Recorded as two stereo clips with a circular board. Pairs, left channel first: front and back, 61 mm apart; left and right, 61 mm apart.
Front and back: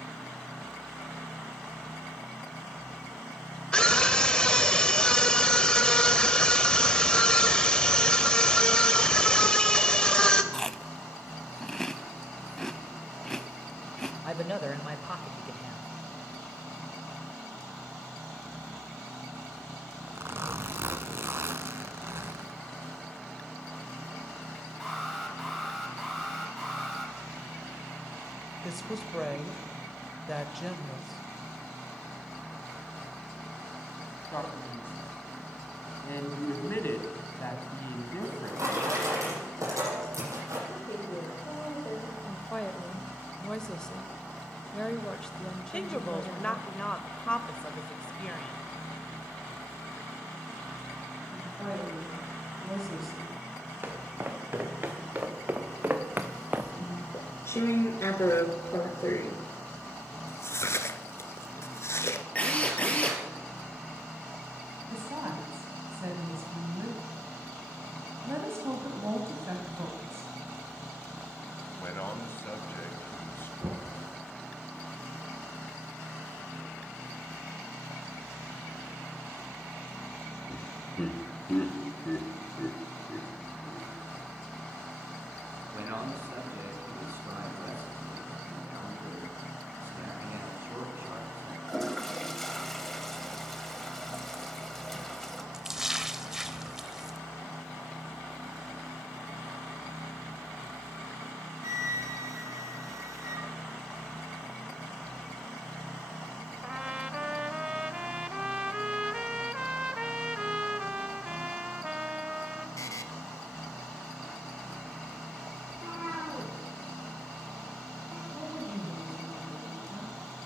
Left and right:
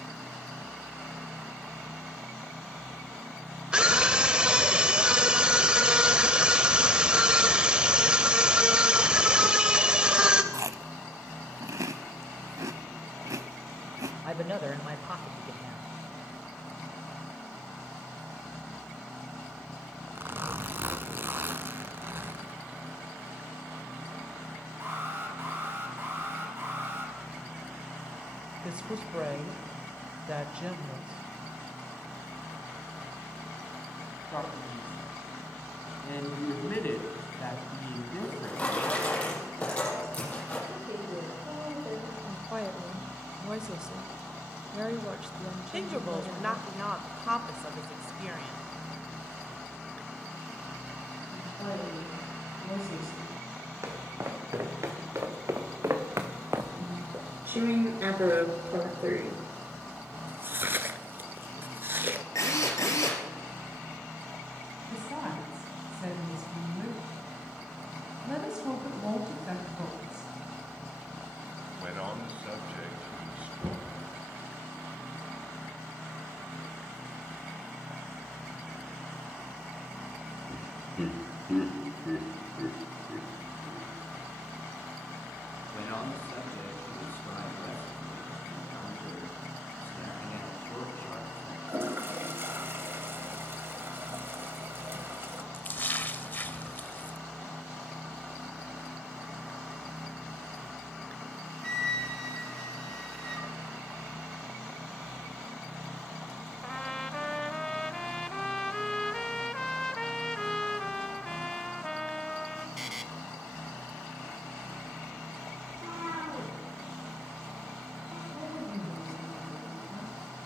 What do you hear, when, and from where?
3.7 s a scream: 50° right, 1.0 m
10.5 s chewing: 80° right, 0.5 m
14.2 s a man speaking: 105° right, 0.9 m
20.1 s a zipper: 140° right, 0.5 m
24.8 s an alarm: 85° right, 3 m
28.6 s a woman speaking: 95° right, 1.2 m
34.3 s a man speaking: 40° left, 1.9 m
38.2 s a drawer: 155° left, 6 m
40.7 s a woman speaking: 45° right, 6.5 m
42.2 s a woman speaking: 50° right, 0.9 m
45.7 s a woman speaking: 25° right, 0.9 m
51.3 s a woman speaking: 95° left, 7 m
53.8 s footsteps: 125° right, 3.5 m
56.8 s chewing: 40° right, 1.1 m
62.4 s a drill: 65° left, 3 m
64.9 s a woman speaking: 165° right, 2.0 m
71.8 s a man speaking: 30° right, 1.7 m
73.6 s knocking: 140° right, 1.8 m
80.5 s laughter: 10° right, 0.9 m
85.7 s a man speaking: 135° left, 3.5 m
91.7 s a toilet flushing: 80° right, 1.3 m
95.5 s a splash: 105° left, 0.7 m
101.6 s a flute: 165° left, 1.9 m
106.6 s a trumpet: 155° left, 0.6 m
112.8 s a buzzer: 5° right, 1.1 m
115.7 s a cat meowing: 125° right, 6 m
118.3 s a woman speaking: 115° right, 3 m